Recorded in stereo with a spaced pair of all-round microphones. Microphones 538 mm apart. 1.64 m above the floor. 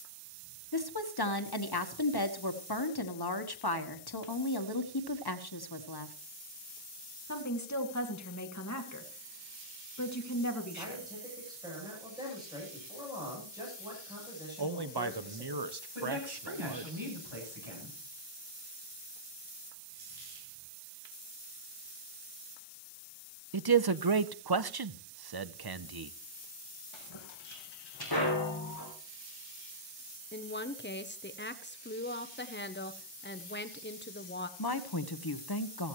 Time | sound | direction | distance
0.7 | a woman speaking | 45° left (ahead or behind) | 1.4 m
7.3 | a woman speaking | 30° left (ahead or behind) | 2.5 m
10.7 | a man speaking | 5° right (ahead or behind) | 10 m
14.6 | a man speaking | 45° right (ahead or behind) | 0.9 m
15.9 | a woman speaking | 55° right (ahead or behind) | 10 m
19.9 | a dropped coin | 45° right (ahead or behind) | 10 m
23.5 | a man speaking | 45° right (ahead or behind) | 0.7 m
26.9 | footsteps | 60° left (ahead or behind) | 4 m
30.3 | a woman speaking | 20° left (ahead or behind) | 0.8 m
34.6 | a woman speaking | 45° left (ahead or behind) | 1.0 m